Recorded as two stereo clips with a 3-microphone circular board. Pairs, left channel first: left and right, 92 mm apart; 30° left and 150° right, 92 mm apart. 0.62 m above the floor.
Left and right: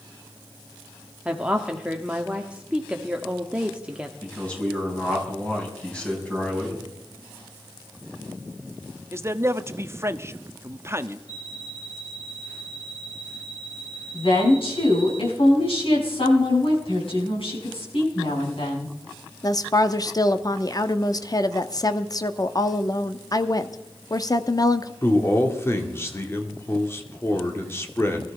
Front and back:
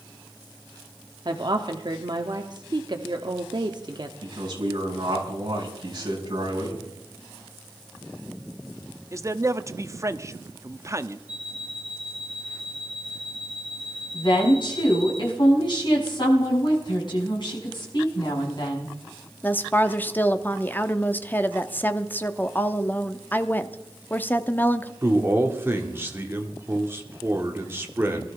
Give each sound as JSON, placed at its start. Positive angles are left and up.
{"t": 1.2, "sound": "a woman speaking", "azimuth_deg": -165, "distance_m": 1.1}
{"t": 4.2, "sound": "a man speaking", "azimuth_deg": 165, "distance_m": 5.0}
{"t": 9.1, "sound": "a man speaking", "azimuth_deg": -125, "distance_m": 0.8}
{"t": 11.3, "sound": "an alarm clock", "azimuth_deg": 135, "distance_m": 9.5}
{"t": 14.1, "sound": "a woman speaking", "azimuth_deg": 70, "distance_m": 5.5}
{"t": 19.4, "sound": "a woman speaking", "azimuth_deg": 90, "distance_m": 0.8}
{"t": 25.0, "sound": "a man speaking", "azimuth_deg": 150, "distance_m": 2.0}